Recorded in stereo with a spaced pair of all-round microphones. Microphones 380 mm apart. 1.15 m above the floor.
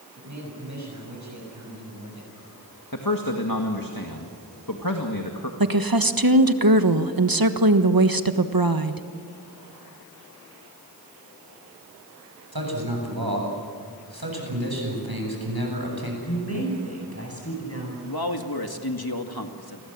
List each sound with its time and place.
0.2 s a man speaking: 50° right (ahead or behind), 6.5 m
2.9 s a man speaking: 60° left (ahead or behind), 2 m
5.6 s a woman speaking: 65° right (ahead or behind), 1.4 m
12.5 s a man speaking: 70° right (ahead or behind), 8 m
16.2 s a woman speaking: 40° left (ahead or behind), 10 m
18.0 s a man speaking: 70° left (ahead or behind), 2 m